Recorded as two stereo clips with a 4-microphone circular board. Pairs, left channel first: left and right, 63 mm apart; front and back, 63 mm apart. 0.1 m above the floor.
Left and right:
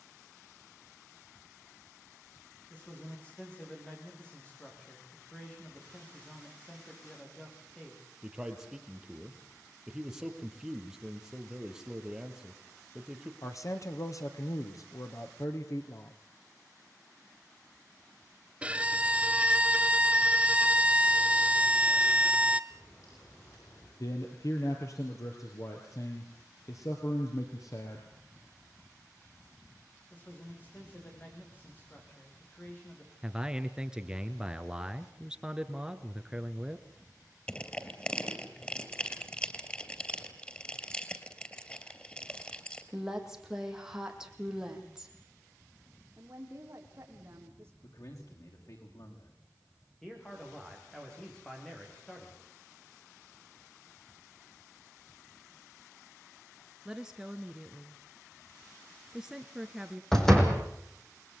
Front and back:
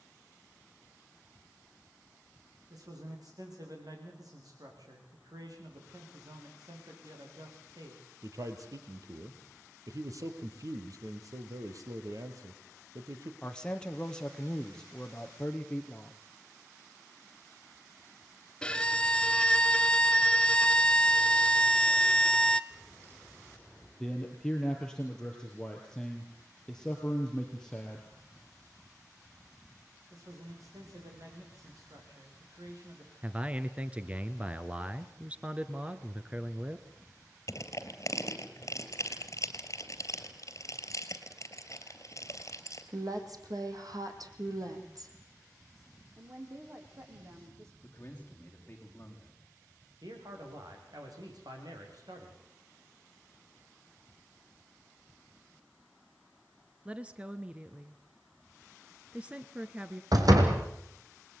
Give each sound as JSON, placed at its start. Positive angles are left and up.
{"t": 2.7, "sound": "a man speaking", "azimuth_deg": 160, "distance_m": 8.5}
{"t": 8.2, "sound": "a man speaking", "azimuth_deg": -170, "distance_m": 3.5}
{"t": 13.4, "sound": "a man speaking", "azimuth_deg": 75, "distance_m": 2.5}
{"t": 18.6, "sound": "a violin", "azimuth_deg": -55, "distance_m": 0.7}
{"t": 22.7, "sound": "a crack", "azimuth_deg": 60, "distance_m": 10.0}
{"t": 24.0, "sound": "a man speaking", "azimuth_deg": 75, "distance_m": 3.0}
{"t": 30.1, "sound": "a man speaking", "azimuth_deg": 150, "distance_m": 9.0}
{"t": 33.2, "sound": "a man speaking", "azimuth_deg": -150, "distance_m": 1.3}
{"t": 37.5, "sound": "crushing", "azimuth_deg": 20, "distance_m": 2.5}
{"t": 42.9, "sound": "a woman speaking", "azimuth_deg": -170, "distance_m": 4.0}
{"t": 46.2, "sound": "a woman speaking", "azimuth_deg": -140, "distance_m": 5.5}
{"t": 47.8, "sound": "a man speaking", "azimuth_deg": 65, "distance_m": 7.0}
{"t": 50.0, "sound": "a man speaking", "azimuth_deg": 170, "distance_m": 7.5}
{"t": 56.9, "sound": "a woman speaking", "azimuth_deg": -155, "distance_m": 1.1}
{"t": 60.1, "sound": "a door slam", "azimuth_deg": 170, "distance_m": 4.5}